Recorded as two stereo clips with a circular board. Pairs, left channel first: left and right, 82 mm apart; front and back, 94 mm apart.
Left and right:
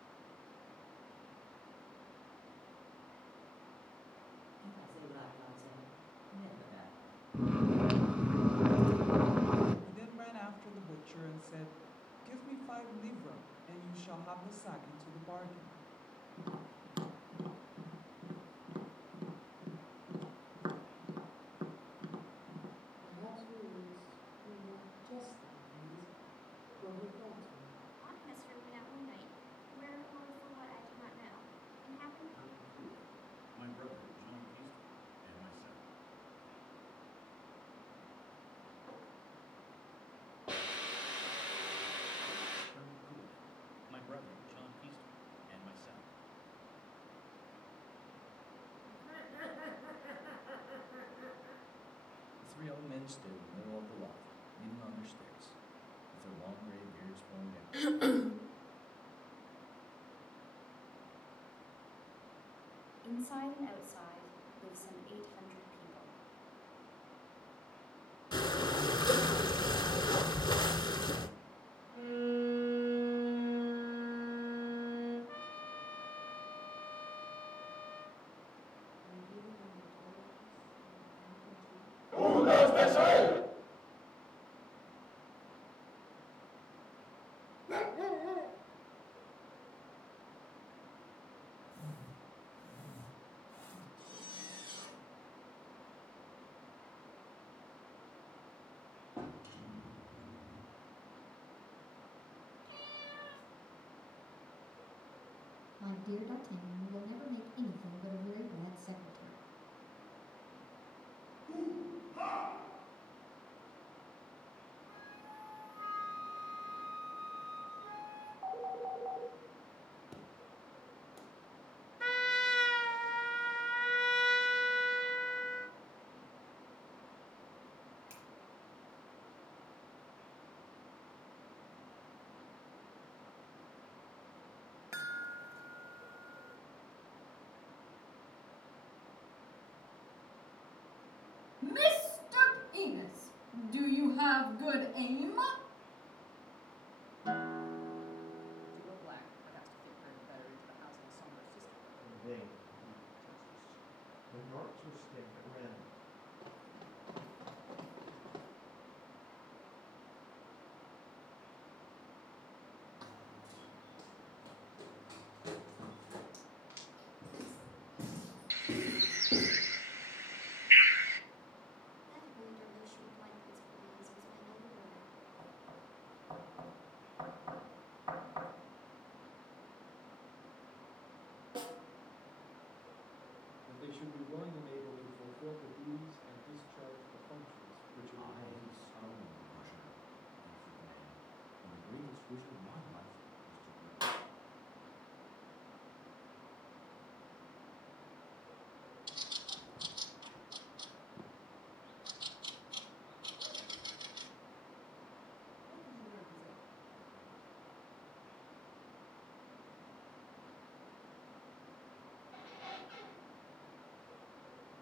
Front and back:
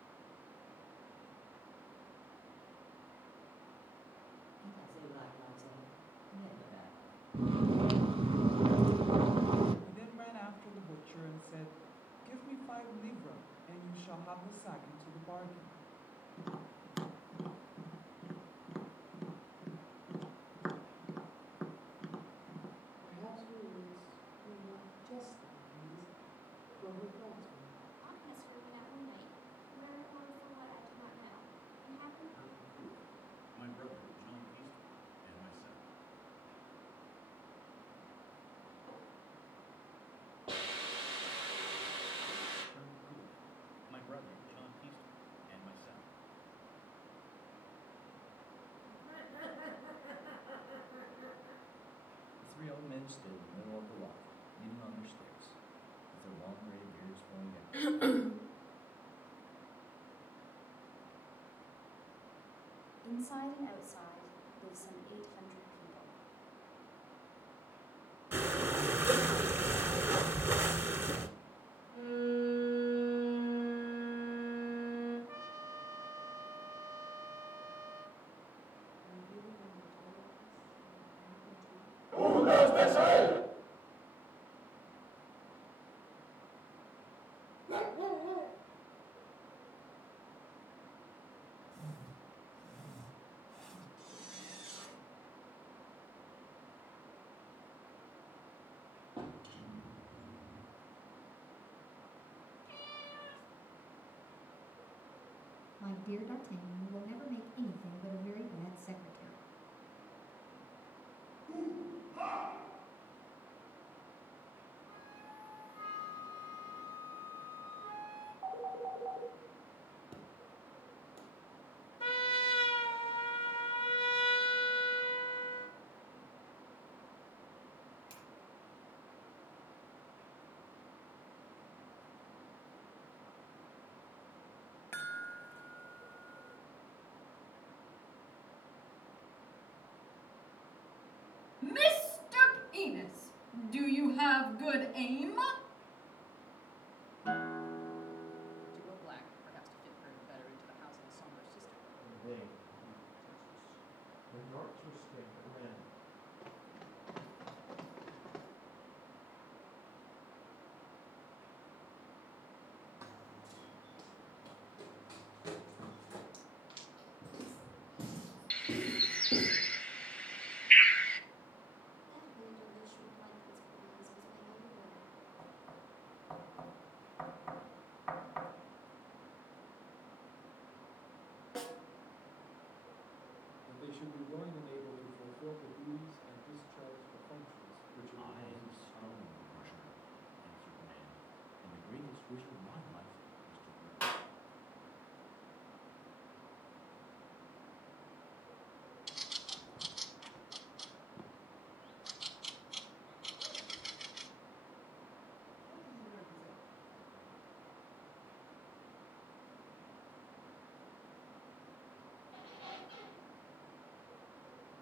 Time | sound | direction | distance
4.6 | a man speaking | 145° right | 4.5 m
7.3 | snoring | 165° right | 0.6 m
9.8 | a woman speaking | 30° left | 1.0 m
16.4 | tapping | 90° right | 0.6 m
23.0 | a woman speaking | 95° right | 3.5 m
28.0 | a woman speaking | 170° left | 2 m
32.4 | a man speaking | 50° right | 1.7 m
38.9 | a clink | 165° right | 1.8 m
40.5 | a hiss | 165° right | 4 m
42.7 | a man speaking | 25° left | 0.9 m
48.9 | laughter | 160° right | 3.5 m
52.4 | a man speaking | 5° left | 0.9 m
57.7 | throat clearing | 10° right | 0.8 m
63.0 | a woman speaking | 30° left | 1.3 m
68.3 | breathing | 115° left | 0.6 m
71.9 | a violin | 150° right | 5.5 m
75.3 | a trumpet | 145° left | 0.6 m
79.0 | a woman speaking | 95° right | 4 m
82.1 | a shout | 150° left | 1.4 m
87.7 | a dog barking | 175° right | 1.3 m
91.7 | a whoosh | 75° left | 1.5 m
94.0 | a zipper | 95° right | 4 m
99.2 | a drawer | 150° right | 3.5 m
102.7 | a cat meowing | 65° right | 1.6 m
105.8 | a woman speaking | 65° right | 2 m
111.5 | a shout | 135° left | 0.9 m
114.9 | a flute | 135° right | 4.5 m
118.4 | a phone ringing | 150° right | 1.4 m
120.1 | an explosion | straight behind | 1.9 m
122.0 | a trumpet | 5° left | 0.8 m
128.1 | a finger snap | 150° right | 3.5 m
134.9 | a chime | 55° right | 0.7 m
141.6 | a shout | 85° right | 1.6 m
147.2 | a guitar | 70° right | 1.7 m
148.7 | a man speaking | 90° right | 1.4 m
152.0 | a man speaking | 175° left | 5.5 m
156.4 | running footsteps | 110° right | 1.5 m
163.0 | running footsteps | 120° right | 0.5 m
166.3 | footsteps | 150° right | 2.5 m
168.5 | a bird | 65° right | 0.5 m
172.1 | a woman speaking | straight behind | 3 m
175.4 | knocking | 90° right | 1.7 m
181.6 | a snare drum | 85° right | 1.7 m
183.7 | a man speaking | 30° right | 1.4 m
188.2 | a man speaking | 110° right | 2.5 m
194.0 | a clap | 75° right | 2 m
199.1 | a bird | 95° right | 0.7 m
205.7 | a man speaking | 55° right | 1.9 m
212.3 | a squeak | 175° right | 6 m